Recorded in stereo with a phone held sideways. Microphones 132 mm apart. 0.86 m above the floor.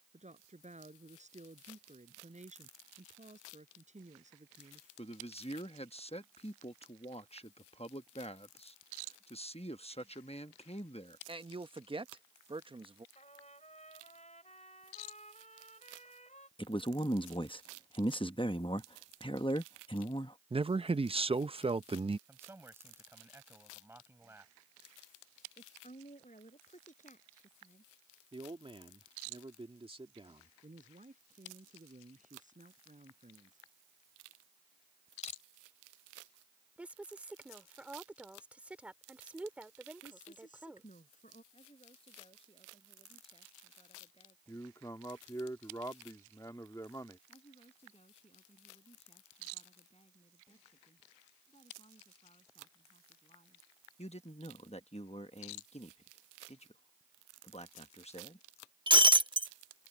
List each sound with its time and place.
0.1 s a woman speaking: 65° right (ahead or behind)
5.0 s a man speaking: 50° left (ahead or behind)
11.3 s a man speaking: 40° right (ahead or behind)
13.2 s a trumpet: 65° left (ahead or behind)
16.6 s a man speaking: 40° left (ahead or behind)
20.5 s a man speaking: 45° right (ahead or behind)
22.3 s a man speaking: 20° right (ahead or behind)
25.6 s a woman speaking: 70° left (ahead or behind)
28.3 s a man speaking: 45° right (ahead or behind)
30.6 s a man speaking: 75° right (ahead or behind)
35.2 s crushing: 60° left (ahead or behind)
36.8 s a woman speaking: 10° right (ahead or behind)
40.0 s a woman speaking: 75° left (ahead or behind)
41.5 s a woman speaking: 45° left (ahead or behind)
44.5 s a man speaking: 30° left (ahead or behind)
47.3 s a woman speaking: 50° left (ahead or behind)
54.0 s a man speaking: 55° left (ahead or behind)
58.9 s breaking glass: 35° right (ahead or behind)